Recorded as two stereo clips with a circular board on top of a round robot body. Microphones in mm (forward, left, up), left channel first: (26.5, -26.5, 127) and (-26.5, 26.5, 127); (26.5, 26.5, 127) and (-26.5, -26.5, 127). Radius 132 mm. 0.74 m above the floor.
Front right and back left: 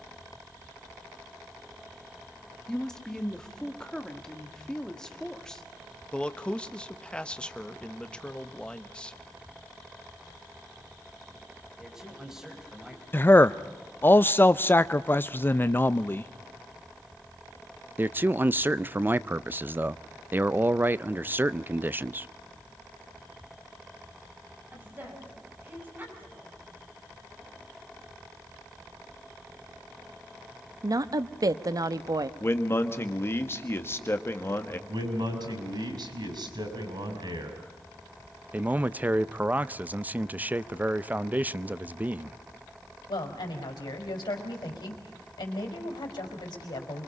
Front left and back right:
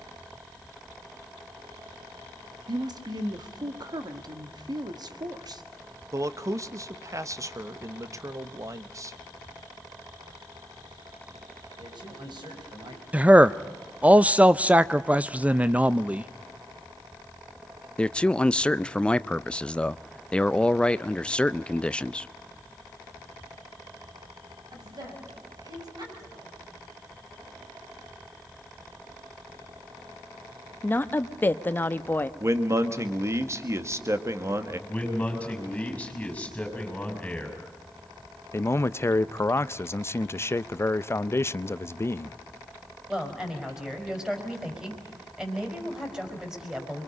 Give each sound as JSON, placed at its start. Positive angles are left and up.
{"t": 2.7, "sound": "a woman speaking", "azimuth_deg": -125, "distance_m": 1.8}
{"t": 6.1, "sound": "a man speaking", "azimuth_deg": -115, "distance_m": 1.2}
{"t": 11.8, "sound": "a man speaking", "azimuth_deg": -140, "distance_m": 4.0}
{"t": 13.1, "sound": "a man speaking", "azimuth_deg": -80, "distance_m": 0.6}
{"t": 18.0, "sound": "a man speaking", "azimuth_deg": 105, "distance_m": 0.6}
{"t": 24.7, "sound": "a woman speaking", "azimuth_deg": -160, "distance_m": 6.5}
{"t": 30.8, "sound": "a woman speaking", "azimuth_deg": 105, "distance_m": 0.9}
{"t": 32.4, "sound": "a man speaking", "azimuth_deg": -95, "distance_m": 1.8}
{"t": 34.9, "sound": "a man speaking", "azimuth_deg": 120, "distance_m": 6.0}
{"t": 38.5, "sound": "a man speaking", "azimuth_deg": 80, "distance_m": 0.7}
{"t": 43.1, "sound": "a woman speaking", "azimuth_deg": -55, "distance_m": 4.5}